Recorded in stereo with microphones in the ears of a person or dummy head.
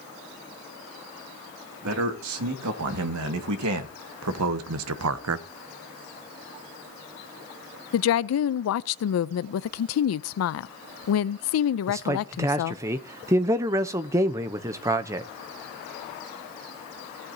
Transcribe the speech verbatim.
Better sneak up on him then, if we can, proposed Mister Parker. The dragoon watched the movement with a continued smile, when, seeming to recollect himself... Despite the catastrophe, the inventor wrestled gamely with his project.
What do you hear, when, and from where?
1.8 s a man speaking: 75° right (ahead or behind), 2.5 m; by 5.5 s 60° right (ahead or behind), 0.7 m
7.9 s a woman speaking: 75° left (ahead or behind), 0.6 m
11.9 s a man speaking: 15° right (ahead or behind), 0.7 m